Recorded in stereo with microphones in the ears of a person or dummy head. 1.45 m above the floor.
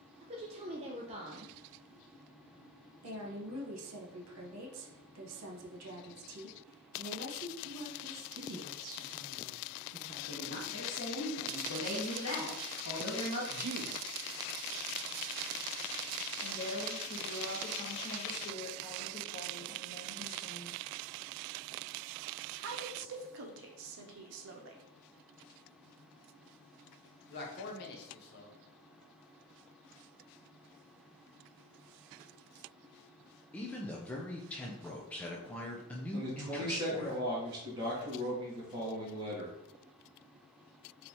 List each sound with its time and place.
0.2 s a woman speaking: 35° right (ahead or behind), 0.6 m
3.0 s a woman speaking: 85° right, 1.1 m
7.6 s a woman speaking: 80° right, 1.5 m
10.3 s a woman speaking: 75° left (ahead or behind), 1.6 m
13.5 s a man speaking: 80° right, 0.5 m
16.4 s a woman speaking: 30° left (ahead or behind), 0.8 m
22.5 s a woman speaking: 60° right (ahead or behind), 0.7 m
27.3 s a man speaking: 65° left (ahead or behind), 1.2 m
33.5 s a man speaking: 15° left (ahead or behind), 0.6 m
36.1 s a man speaking: 20° right (ahead or behind), 2 m